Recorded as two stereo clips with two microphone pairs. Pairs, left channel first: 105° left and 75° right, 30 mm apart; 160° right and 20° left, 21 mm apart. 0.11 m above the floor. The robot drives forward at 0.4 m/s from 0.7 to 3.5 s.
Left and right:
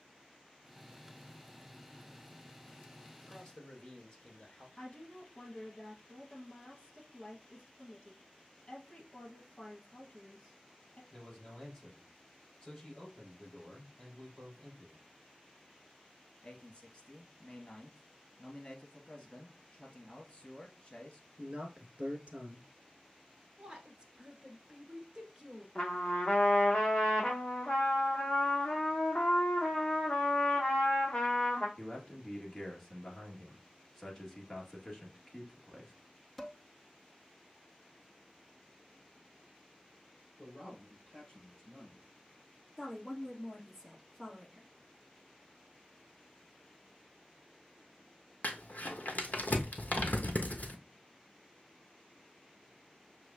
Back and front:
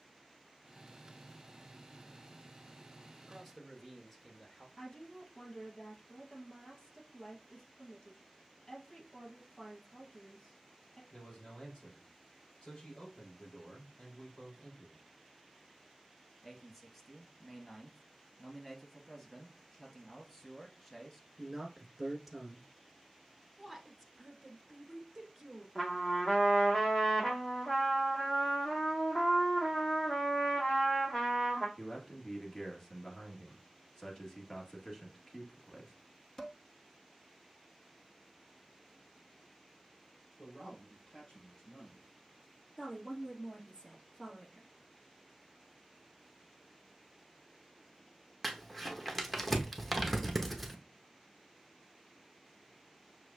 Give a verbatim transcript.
Across the ravines came the howl. I do not wonder that where the monastic life is permitted, every order finds altars. There was no answer, so she opened the door, and we both entered. eighteen sixty, May ninth. Nominated for president, shutting out sewer, chase. Not a third time. Why, it's perfectly ridiculous. He left indeed a garrison behind him, such as he thought sufficient to keep the place. The Robin catching was none. Dolly, one word more, he said, following her.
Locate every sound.
3.3 s a man speaking: 120° left, 1.1 m; by 4.7 s 125° left, 1.2 m
4.8 s a woman speaking: 145° left, 2 m
11.1 s a man speaking: 165° left, 3 m
16.4 s a man speaking: 130° left, 1.6 m
21.4 s a man speaking: 65° right, 1.5 m
23.6 s a woman speaking: 90° right, 1.2 m
25.8 s a trumpet: 150° left, 1.0 m
31.8 s a man speaking: 175° left, 1.6 m
36.4 s dishes clattering: straight behind, 0.8 m
40.4 s a man speaking: 175° left, 3.5 m
42.8 s a woman speaking: 175° right, 1.6 m
48.4 s crumpling: 120° left, 0.7 m